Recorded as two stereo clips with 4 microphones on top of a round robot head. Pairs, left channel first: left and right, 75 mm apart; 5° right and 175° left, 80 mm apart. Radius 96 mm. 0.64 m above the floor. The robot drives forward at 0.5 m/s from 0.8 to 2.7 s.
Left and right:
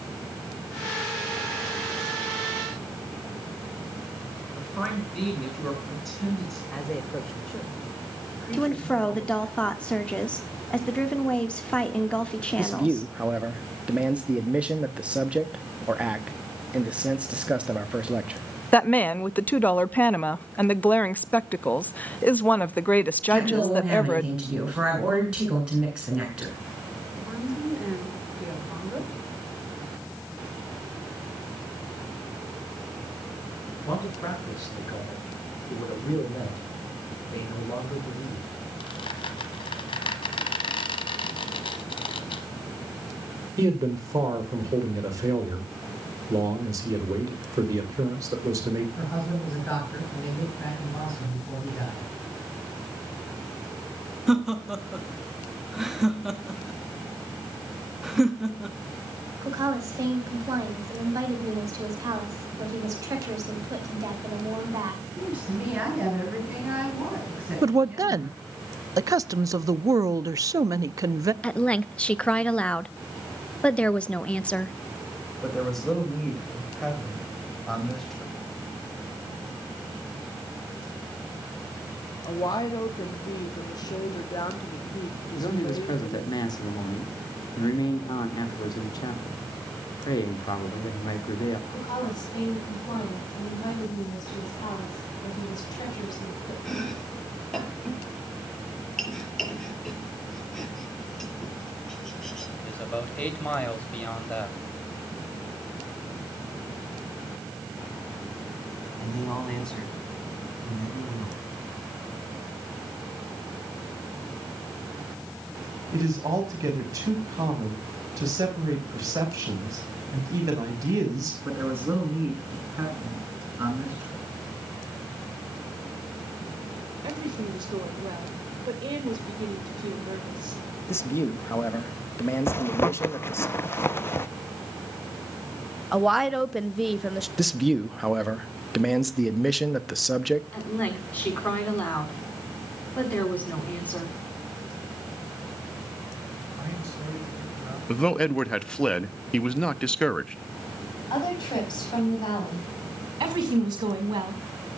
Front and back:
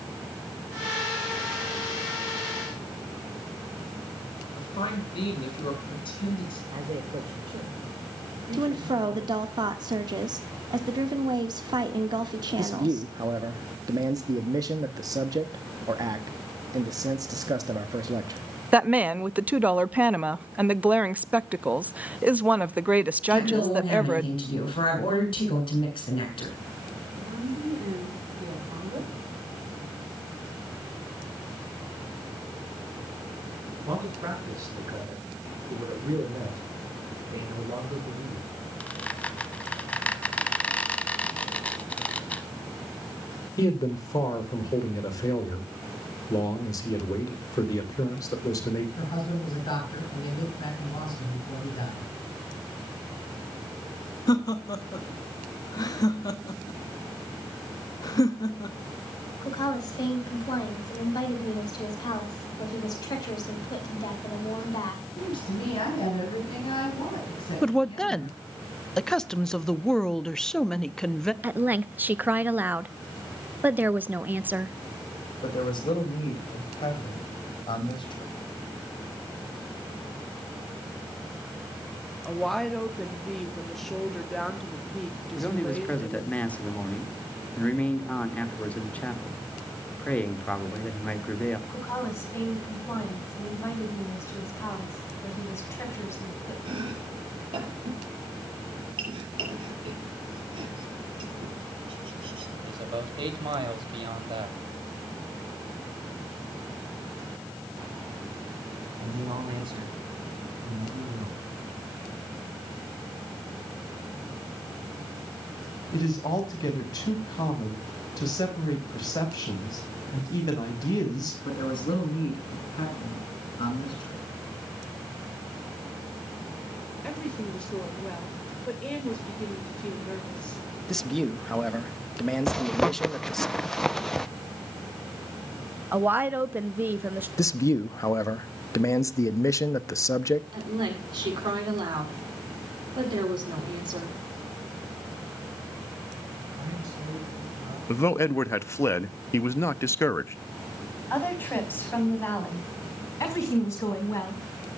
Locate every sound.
4.6 s a woman speaking: 5° left, 6.5 m
6.7 s a man speaking: 165° left, 2.5 m
8.5 s a woman speaking: 165° left, 1.7 m
12.6 s a man speaking: 160° right, 1.0 m
18.7 s a woman speaking: 130° left, 0.5 m
23.3 s a woman speaking: 10° right, 9 m
27.1 s a woman speaking: 165° right, 4.5 m
33.9 s a man speaking: 140° left, 6.5 m
38.8 s a squeak: 70° left, 1.0 m
43.6 s a man speaking: 45° right, 3.5 m
49.0 s a man speaking: 20° left, 9 m
54.3 s laughter: 5° right, 1.4 m
59.4 s a woman speaking: 40° right, 5 m
65.2 s a woman speaking: 15° right, 8.5 m
67.6 s a woman speaking: 80° right, 0.7 m
71.4 s a woman speaking: 145° left, 0.9 m
75.4 s a man speaking: 5° left, 4.5 m
82.2 s a woman speaking: 85° left, 1.4 m
85.3 s a man speaking: 70° left, 2 m
91.7 s a woman speaking: 55° left, 6.5 m
96.7 s chopping: 175° left, 5.5 m
102.5 s a man speaking: 160° left, 3.5 m
109.0 s a man speaking: 170° left, 7 m
115.9 s a man speaking: 40° right, 5.5 m
121.5 s a man speaking: 25° right, 9.5 m
127.0 s a woman speaking: 80° right, 3.5 m
130.9 s a man speaking: 80° left, 1.1 m
132.5 s a zipper: 75° left, 0.8 m
135.9 s a woman speaking: 175° right, 0.8 m
137.4 s a man speaking: straight ahead, 0.8 m
140.5 s a woman speaking: 160° left, 7.5 m
146.6 s a man speaking: 150° right, 7.5 m
147.9 s a man speaking: 20° left, 0.7 m
151.1 s a woman speaking: 60° left, 6 m
153.2 s a woman speaking: 60° right, 5 m